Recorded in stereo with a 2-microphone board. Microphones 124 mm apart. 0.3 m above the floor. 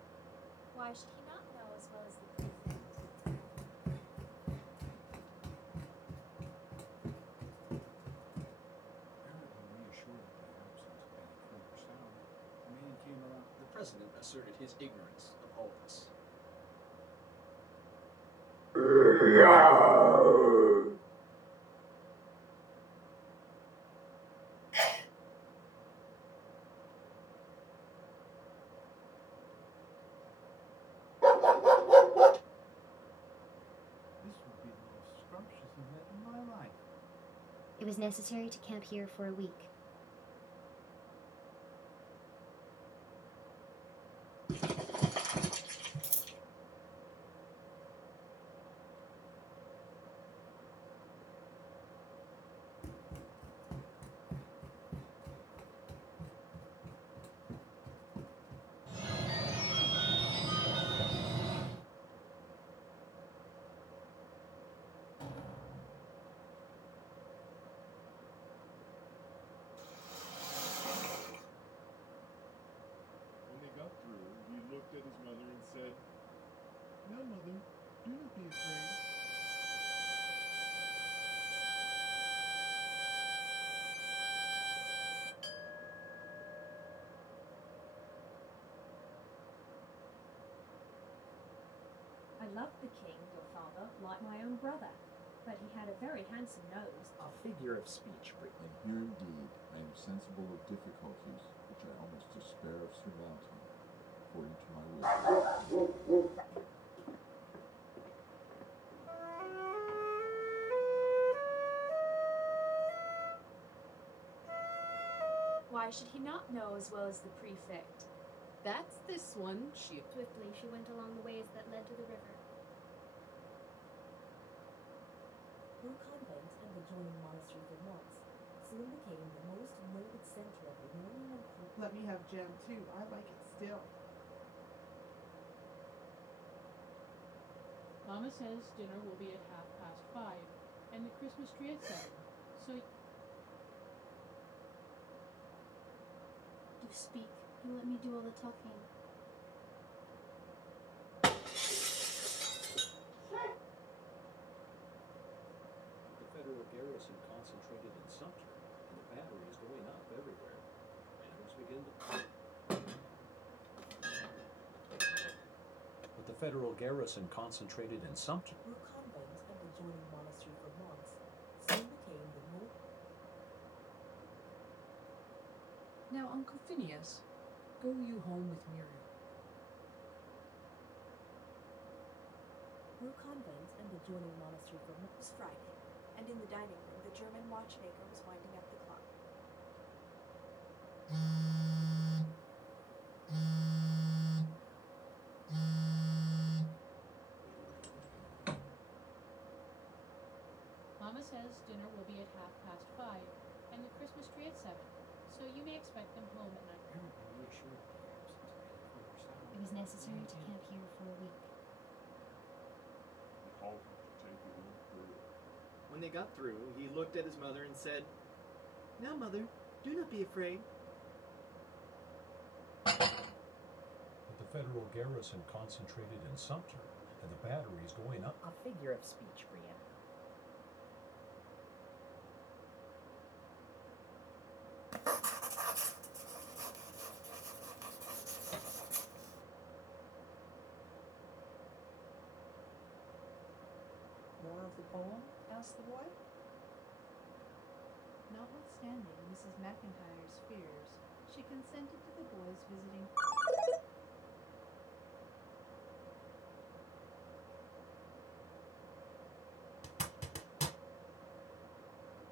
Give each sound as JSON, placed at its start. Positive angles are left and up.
{"t": 0.7, "sound": "a woman speaking", "side_deg": -45, "distance_m": 1.1}
{"t": 2.4, "sound": "running footsteps", "side_deg": 45, "distance_m": 0.7}
{"t": 9.2, "sound": "a man speaking", "side_deg": 20, "distance_m": 1.6}
{"t": 13.6, "sound": "a man speaking", "side_deg": 0, "distance_m": 2.5}
{"t": 18.8, "sound": "a scream", "side_deg": -25, "distance_m": 1.1}
{"t": 24.7, "sound": "a sneeze", "side_deg": 20, "distance_m": 1.0}
{"t": 31.2, "sound": "a dog barking", "side_deg": -5, "distance_m": 2.5}
{"t": 34.2, "sound": "a man speaking", "side_deg": 15, "distance_m": 2.5}
{"t": 37.8, "sound": "a woman speaking", "side_deg": 10, "distance_m": 1.1}
{"t": 44.5, "sound": "crumpling", "side_deg": -30, "distance_m": 3.0}
{"t": 46.0, "sound": "scissors", "side_deg": -60, "distance_m": 0.8}
{"t": 52.8, "sound": "running footsteps", "side_deg": 60, "distance_m": 1.0}
{"t": 58.9, "sound": "a phone ringing", "side_deg": -35, "distance_m": 1.4}
{"t": 65.2, "sound": "an explosion", "side_deg": 35, "distance_m": 1.7}
{"t": 69.8, "sound": "a whoosh", "side_deg": -20, "distance_m": 3.5}
{"t": 73.5, "sound": "a man speaking", "side_deg": -25, "distance_m": 4.0}
{"t": 78.5, "sound": "a violin", "side_deg": -5, "distance_m": 0.6}
{"t": 85.4, "sound": "a clink", "side_deg": 5, "distance_m": 2.0}
{"t": 92.4, "sound": "a man speaking", "side_deg": 5, "distance_m": 1.8}
{"t": 97.2, "sound": "a man speaking", "side_deg": 0, "distance_m": 3.0}
{"t": 98.6, "sound": "a man speaking", "side_deg": 40, "distance_m": 1.2}
{"t": 105.0, "sound": "a dog barking", "side_deg": -30, "distance_m": 4.0}
{"t": 106.5, "sound": "footsteps", "side_deg": 45, "distance_m": 1.1}
{"t": 109.1, "sound": "a flute", "side_deg": -25, "distance_m": 0.7}
{"t": 115.7, "sound": "a woman speaking", "side_deg": 10, "distance_m": 1.2}
{"t": 118.6, "sound": "a woman speaking", "side_deg": 15, "distance_m": 1.1}
{"t": 120.1, "sound": "a woman speaking", "side_deg": -15, "distance_m": 0.9}
{"t": 125.8, "sound": "a woman speaking", "side_deg": -25, "distance_m": 1.8}
{"t": 131.8, "sound": "a woman speaking", "side_deg": -20, "distance_m": 2.0}
{"t": 138.1, "sound": "a woman speaking", "side_deg": 10, "distance_m": 1.8}
{"t": 141.8, "sound": "a gasp", "side_deg": -15, "distance_m": 0.7}
{"t": 146.8, "sound": "a woman speaking", "side_deg": -15, "distance_m": 2.5}
{"t": 151.2, "sound": "breaking glass", "side_deg": 0, "distance_m": 4.0}
{"t": 156.1, "sound": "a man speaking", "side_deg": -15, "distance_m": 3.5}
{"t": 162.0, "sound": "a clink", "side_deg": -10, "distance_m": 0.5}
{"t": 166.2, "sound": "a man speaking", "side_deg": 25, "distance_m": 0.9}
{"t": 168.7, "sound": "a woman speaking", "side_deg": 30, "distance_m": 1.6}
{"t": 171.7, "sound": "a clap", "side_deg": 20, "distance_m": 0.9}
{"t": 176.1, "sound": "a woman speaking", "side_deg": -20, "distance_m": 3.5}
{"t": 183.0, "sound": "a woman speaking", "side_deg": 15, "distance_m": 1.1}
{"t": 185.2, "sound": "a woman speaking", "side_deg": -15, "distance_m": 3.0}
{"t": 191.1, "sound": "a phone buzzing", "side_deg": 0, "distance_m": 1.9}
{"t": 197.4, "sound": "a sliding door", "side_deg": -15, "distance_m": 1.7}
{"t": 201.0, "sound": "a woman speaking", "side_deg": -25, "distance_m": 2.0}
{"t": 206.9, "sound": "a man speaking", "side_deg": -15, "distance_m": 2.5}
{"t": 209.5, "sound": "a woman speaking", "side_deg": 50, "distance_m": 1.8}
{"t": 213.4, "sound": "a man speaking", "side_deg": 25, "distance_m": 1.4}
{"t": 215.9, "sound": "a man speaking", "side_deg": -25, "distance_m": 4.0}
{"t": 222.8, "sound": "dishes clattering", "side_deg": 45, "distance_m": 1.1}
{"t": 224.3, "sound": "a man speaking", "side_deg": -25, "distance_m": 1.3}
{"t": 228.4, "sound": "a man speaking", "side_deg": 15, "distance_m": 1.0}
{"t": 234.9, "sound": "writing", "side_deg": -30, "distance_m": 0.8}
{"t": 238.5, "sound": "a thud", "side_deg": 0, "distance_m": 3.0}
{"t": 244.4, "sound": "a woman speaking", "side_deg": 30, "distance_m": 1.5}
{"t": 248.3, "sound": "a woman speaking", "side_deg": 5, "distance_m": 1.3}
{"t": 253.2, "sound": "a ringtone", "side_deg": 20, "distance_m": 0.5}
{"t": 259.8, "sound": "a zipper", "side_deg": 70, "distance_m": 1.3}